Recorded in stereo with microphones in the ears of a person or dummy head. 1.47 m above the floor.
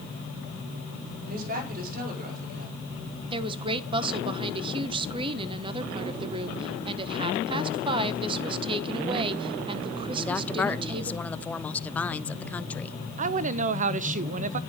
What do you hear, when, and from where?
1.3 s a woman speaking: 50° right (ahead or behind), 4.5 m
3.3 s a woman speaking: 30° right (ahead or behind), 1.0 m
10.2 s a woman speaking: 10° left (ahead or behind), 0.6 m
13.2 s a woman speaking: 40° right (ahead or behind), 0.6 m